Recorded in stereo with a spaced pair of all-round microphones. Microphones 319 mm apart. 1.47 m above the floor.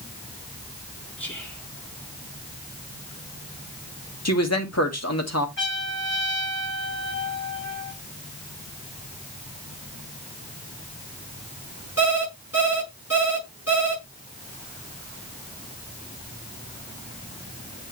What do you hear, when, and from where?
1.2 s whispering: 35° left (ahead or behind), 1.1 m
4.2 s a man speaking: 50° left (ahead or behind), 2 m
5.6 s a trumpet: 35° left (ahead or behind), 6.5 m
12.0 s an alarm clock: 45° left (ahead or behind), 7.5 m